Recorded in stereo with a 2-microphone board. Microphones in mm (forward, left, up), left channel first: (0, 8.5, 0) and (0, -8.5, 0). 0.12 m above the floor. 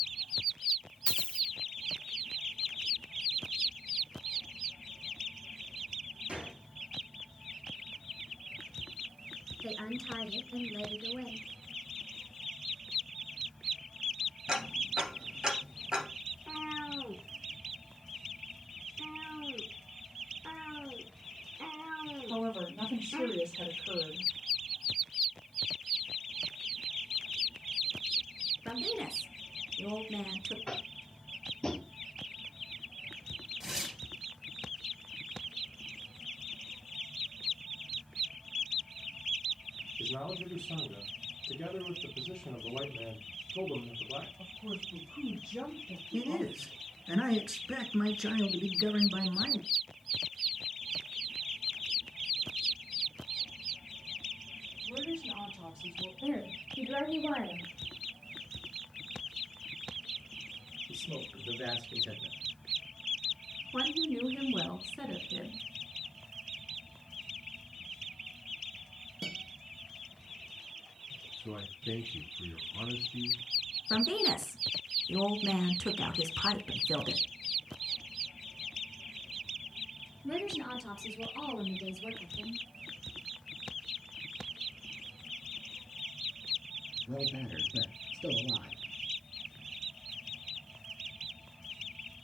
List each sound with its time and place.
1.1 s a dropped coin: 50° left (ahead or behind), 0.8 m
6.3 s a gunshot: 75° right (ahead or behind), 3.5 m
9.6 s a woman speaking: 20° left (ahead or behind), 1.2 m
14.5 s ticking: 45° right (ahead or behind), 2 m
16.3 s a cat meowing: 50° right (ahead or behind), 1.4 m
22.3 s a woman speaking: 45° right (ahead or behind), 4 m
28.6 s a woman speaking: centre (ahead or behind), 1.7 m
30.7 s tapping: 40° left (ahead or behind), 0.7 m
33.6 s tearing paper: 20° right (ahead or behind), 2.5 m
40.0 s a man speaking: 40° left (ahead or behind), 2 m
44.4 s a woman speaking: 55° right (ahead or behind), 3 m
46.1 s a man speaking: 25° right (ahead or behind), 1.2 m
54.9 s a woman speaking: 65° right (ahead or behind), 4.5 m
56.2 s a woman speaking: 10° left (ahead or behind), 3 m
60.9 s a man speaking: 20° right (ahead or behind), 2 m
63.7 s a woman speaking: 20° left (ahead or behind), 1.5 m
69.2 s a guitar: 10° right (ahead or behind), 2 m
71.4 s a man speaking: 15° left (ahead or behind), 1.4 m
73.9 s a woman speaking: 10° right (ahead or behind), 1.1 m
80.2 s a woman speaking: 15° right (ahead or behind), 2.5 m
87.1 s a man speaking: 30° left (ahead or behind), 1.8 m